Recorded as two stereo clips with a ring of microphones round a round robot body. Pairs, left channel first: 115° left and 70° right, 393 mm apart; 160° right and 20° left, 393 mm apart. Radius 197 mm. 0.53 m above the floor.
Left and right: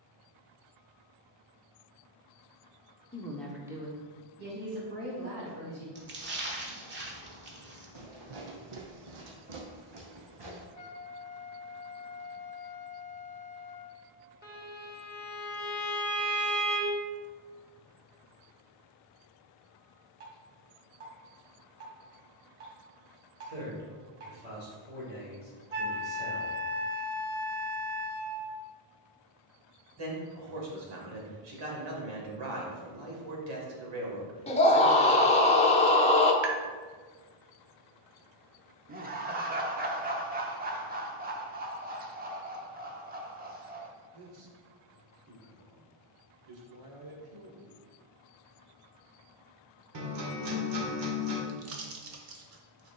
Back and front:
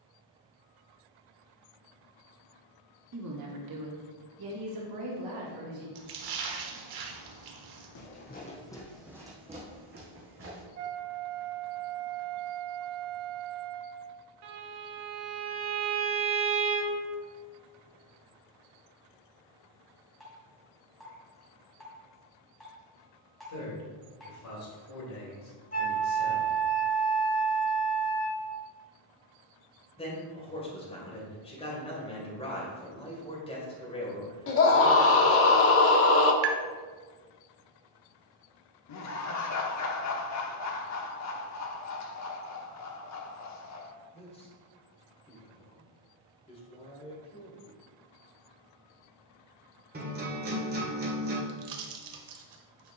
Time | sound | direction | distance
3.1 | a woman speaking | 45° left | 1.3 m
6.0 | a splash | 5° right | 1.2 m
8.0 | footsteps | 105° right | 1.4 m
10.8 | a flute | 45° left | 0.8 m
14.4 | a violin | 10° left | 2 m
20.2 | dripping | 70° right | 2.5 m
23.5 | a man speaking | 130° right | 2.5 m
25.7 | a flute | 85° right | 0.9 m
30.0 | a man speaking | 80° right | 2.5 m
34.5 | a scream | 175° left | 1.1 m
36.4 | tapping | 5° right | 0.9 m
38.9 | laughter | 130° right | 1.1 m
44.1 | a man speaking | 85° right | 2 m
49.9 | a guitar | 40° right | 2 m
51.5 | a pop | 10° right | 1.2 m